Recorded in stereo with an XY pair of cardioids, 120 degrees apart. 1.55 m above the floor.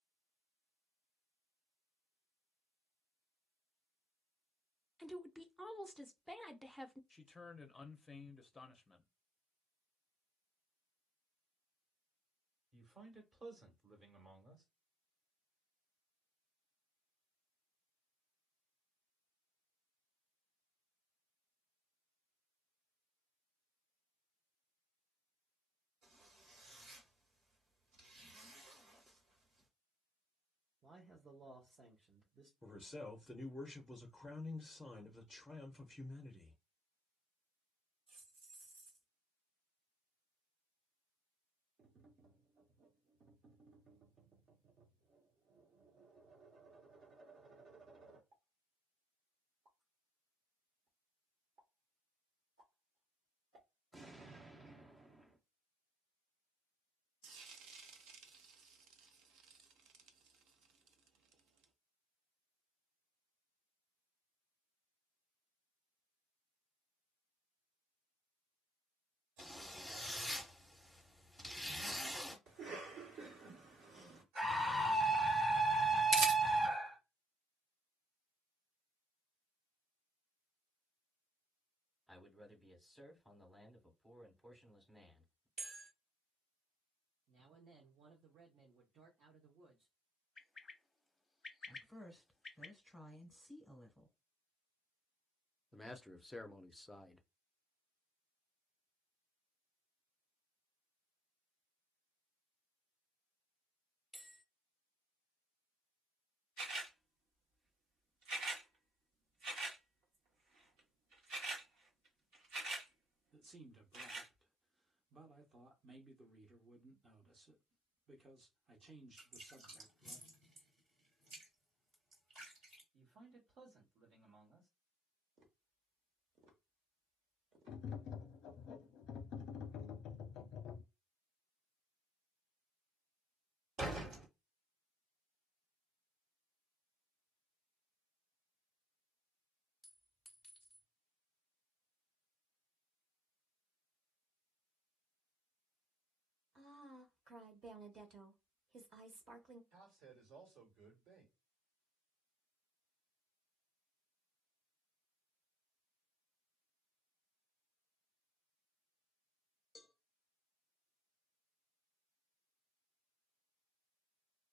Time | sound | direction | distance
5.0 | a woman speaking | 5° right | 0.6 m
7.1 | a man speaking | 15° left | 0.6 m
12.7 | a man speaking | 30° right | 1.2 m
26.0 | a zipper | 55° right | 1.4 m
30.8 | a man speaking | 35° right | 0.7 m
32.6 | a man speaking | 5° left | 0.6 m
38.1 | keys jangling | 60° right | 1.5 m
41.8 | tapping | 45° right | 0.6 m
48.3 | a pop | 60° right | 1.2 m
53.9 | an explosion | 30° right | 0.5 m
57.2 | frying | 65° right | 0.6 m
69.4 | a zipper | straight ahead | 1.1 m
72.5 | a cough | 65° right | 1.3 m
74.3 | a scream | 5° right | 1.3 m
76.1 | a camera shutter | 50° right | 0.6 m
82.1 | a man speaking | 5° right | 1.1 m
85.6 | a bell | 55° right | 1.5 m
87.3 | a man speaking | 60° right | 0.9 m
90.4 | a bird | 30° left | 0.6 m
91.7 | a woman speaking | 5° right | 1.3 m
95.7 | a man speaking | 10° left | 0.5 m
104.1 | a bell | 5° left | 1.2 m
106.6 | a camera shutter | 60° right | 1.0 m
113.3 | a man speaking | 35° right | 0.9 m
119.2 | dripping | 40° right | 1.3 m
122.9 | a man speaking | 65° right | 1.1 m
125.4 | tapping | 55° right | 1.0 m
127.7 | tapping | 70° left | 0.5 m
133.8 | a door slam | 50° right | 1.5 m
139.8 | a clink | 5° right | 1.2 m
146.6 | a woman speaking | 45° right | 0.8 m
149.7 | a man speaking | 65° right | 1.5 m
159.8 | a cowbell | 20° left | 0.5 m